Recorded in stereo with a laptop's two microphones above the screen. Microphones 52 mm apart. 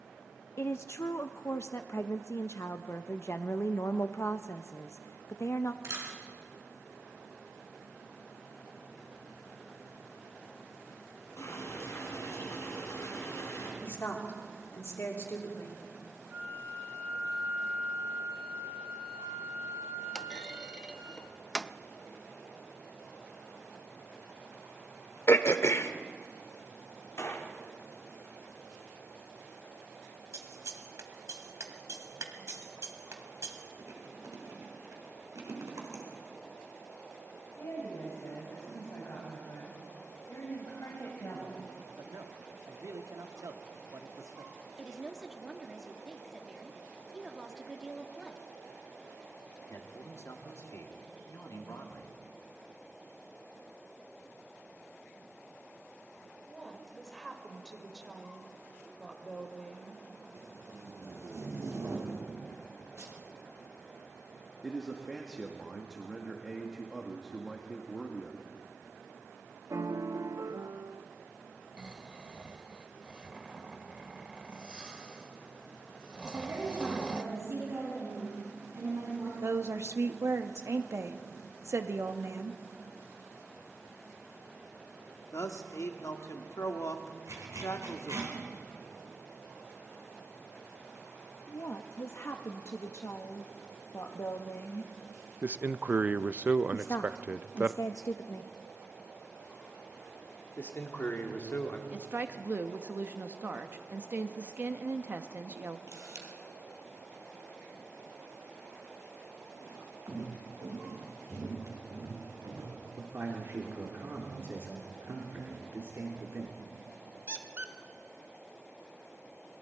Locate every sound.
0.6 s a woman speaking: 55° left (ahead or behind), 0.6 m
5.8 s a camera shutter: 60° right (ahead or behind), 4.5 m
11.4 s boiling: 80° left, 8 m
13.8 s a woman speaking: 55° left (ahead or behind), 2.5 m
16.3 s a flute: 50° right (ahead or behind), 7.5 m
20.1 s a clunk: 10° left (ahead or behind), 0.5 m
25.3 s throat clearing: 60° left (ahead or behind), 1.1 m
27.2 s a gunshot: 65° left (ahead or behind), 3 m
30.3 s scissors: 75° right (ahead or behind), 1.9 m
33.8 s chewing: 75° right (ahead or behind), 4.5 m
37.6 s a woman speaking: 70° left (ahead or behind), 5 m
42.0 s a man speaking: 80° right, 1.5 m
44.8 s a woman speaking: 10° right (ahead or behind), 2 m
49.7 s a man speaking: 65° left (ahead or behind), 2.5 m
56.4 s a woman speaking: 10° left (ahead or behind), 3 m
60.3 s tape being pulled: 65° right (ahead or behind), 3 m
64.6 s a man speaking: 5° right (ahead or behind), 1.7 m
69.7 s a piano: 80° right, 0.6 m
71.8 s snoring: 15° right (ahead or behind), 0.8 m
76.2 s a woman speaking: 55° right (ahead or behind), 7.5 m
79.4 s a woman speaking: 60° right (ahead or behind), 1.5 m
85.3 s a man speaking: 75° left (ahead or behind), 1.7 m
87.3 s a zipper: 75° right (ahead or behind), 4 m
91.5 s a woman speaking: 55° left (ahead or behind), 0.9 m
95.4 s a man speaking: 30° right (ahead or behind), 0.5 m
96.7 s a woman speaking: 70° left (ahead or behind), 0.7 m
100.6 s a man speaking: 40° left (ahead or behind), 2.5 m
101.9 s a woman speaking: 40° right (ahead or behind), 0.9 m
105.9 s a camera shutter: 60° right (ahead or behind), 4.5 m
109.6 s footsteps: 75° right (ahead or behind), 7 m; by 112.9 s 50° right (ahead or behind), 7.5 m
113.0 s a man speaking: 50° right (ahead or behind), 3 m
117.3 s a squeak: 40° right (ahead or behind), 1.0 m